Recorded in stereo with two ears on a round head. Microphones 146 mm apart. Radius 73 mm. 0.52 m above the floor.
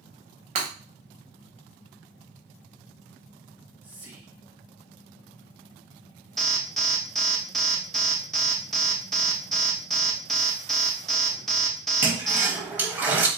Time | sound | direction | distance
0.6 | breaking glass | 40° right (ahead or behind) | 1.2 m
3.5 | whispering | 15° right (ahead or behind) | 0.8 m
6.4 | an alarm | centre (ahead or behind) | 0.6 m
12.0 | a toilet flushing | 10° right (ahead or behind) | 0.5 m